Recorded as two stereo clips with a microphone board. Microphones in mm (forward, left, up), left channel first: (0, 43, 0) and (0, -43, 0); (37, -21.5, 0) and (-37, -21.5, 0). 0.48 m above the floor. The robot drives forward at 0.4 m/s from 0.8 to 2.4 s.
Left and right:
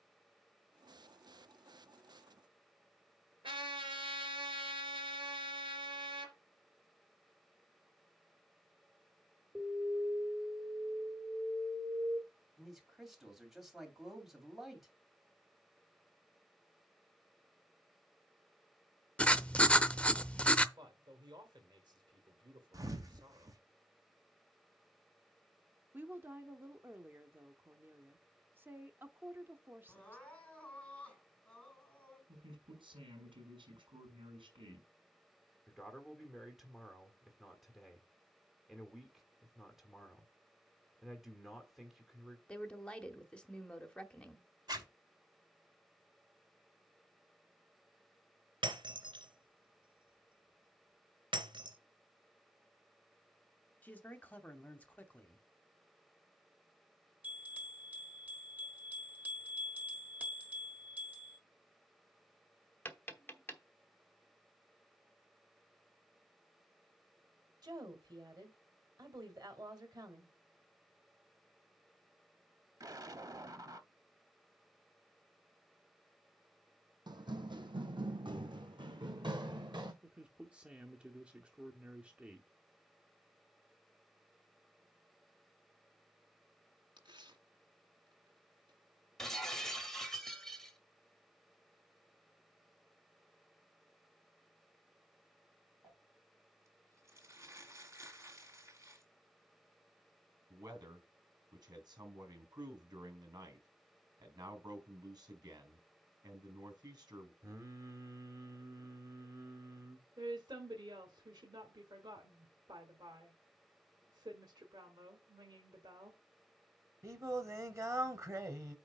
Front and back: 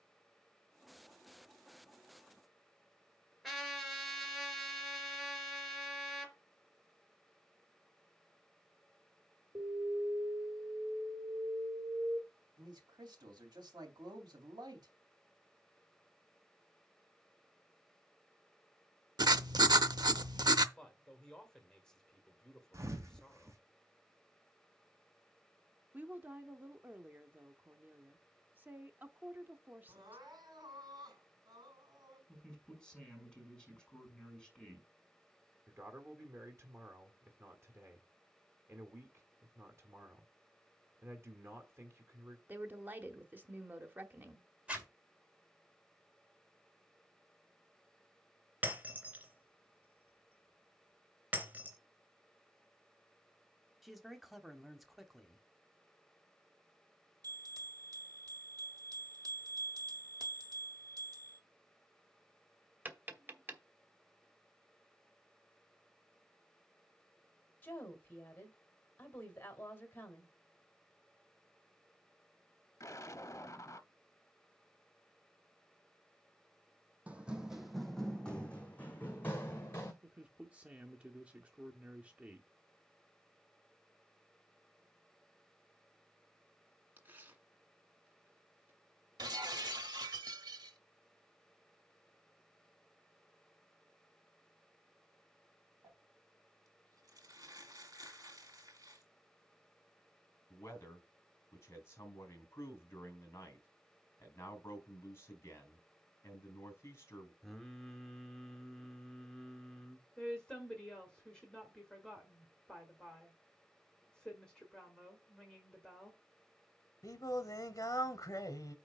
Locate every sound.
3.4 s a trumpet: 85° right, 3 m
9.6 s an alarm: 165° right, 2.5 m
12.6 s a man speaking: straight behind, 2.5 m
19.2 s writing: 165° left, 0.6 m
20.8 s a man speaking: 80° right, 2.0 m
22.7 s a thud: 135° right, 1.3 m
25.9 s a woman speaking: 135° right, 0.8 m
29.9 s crying: 165° left, 4.5 m
32.3 s a man speaking: 75° right, 4.5 m
35.7 s a man speaking: straight behind, 1.6 m
42.5 s a woman speaking: 150° left, 1.0 m
44.7 s a zipper: 110° right, 2.5 m
48.6 s breaking glass: 110° right, 2.5 m
53.8 s a man speaking: 90° left, 0.9 m
57.2 s a bell: 160° right, 1.4 m
62.9 s tapping: 135° left, 1.0 m
67.6 s a woman speaking: 60° right, 2.0 m
72.8 s an explosion: 45° right, 0.5 m
77.1 s running footsteps: 110° right, 1.0 m; by 79.9 s 60° right, 1.9 m
80.0 s a man speaking: 145° right, 0.7 m
87.0 s tearing paper: 115° right, 2 m
89.2 s breaking glass: 175° left, 1.3 m
95.8 s crumpling: 145° right, 2.0 m
100.5 s a man speaking: 50° right, 3 m
107.4 s singing: 85° right, 1.1 m
110.2 s a woman speaking: 75° right, 1.6 m
117.0 s singing: 40° right, 0.9 m